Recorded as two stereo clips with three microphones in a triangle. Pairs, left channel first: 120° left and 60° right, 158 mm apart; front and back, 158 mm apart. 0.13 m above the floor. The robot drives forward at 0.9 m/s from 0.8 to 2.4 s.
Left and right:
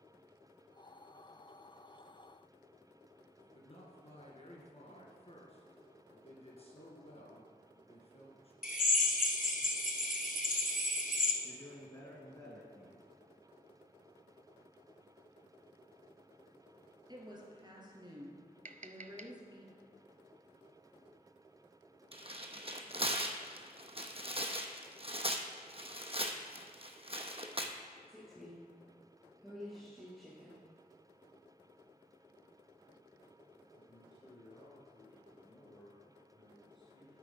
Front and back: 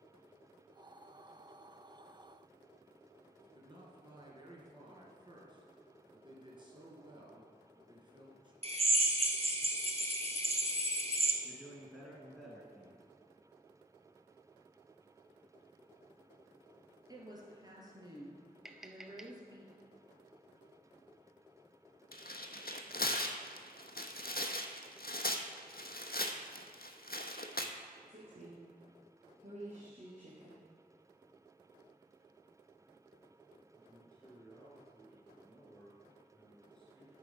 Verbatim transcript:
Could not fly very far at first, but they did so well that they felt... You're doing better and better, King. It was past noon. There raised me. Sixteen. Cody stew chicken.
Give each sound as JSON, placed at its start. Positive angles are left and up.
{"t": 3.4, "sound": "a man speaking", "azimuth_deg": 135, "distance_m": 2.0}
{"t": 8.6, "sound": "a drill", "azimuth_deg": 135, "distance_m": 1.4}
{"t": 11.4, "sound": "a man speaking", "azimuth_deg": 90, "distance_m": 1.5}
{"t": 17.1, "sound": "a woman speaking", "azimuth_deg": -120, "distance_m": 2.5}
{"t": 18.6, "sound": "tapping", "azimuth_deg": -90, "distance_m": 0.5}
{"t": 22.1, "sound": "tearing paper", "azimuth_deg": -10, "distance_m": 0.8}
{"t": 28.1, "sound": "a woman speaking", "azimuth_deg": -150, "distance_m": 2.5}
{"t": 33.7, "sound": "a man speaking", "azimuth_deg": 80, "distance_m": 1.9}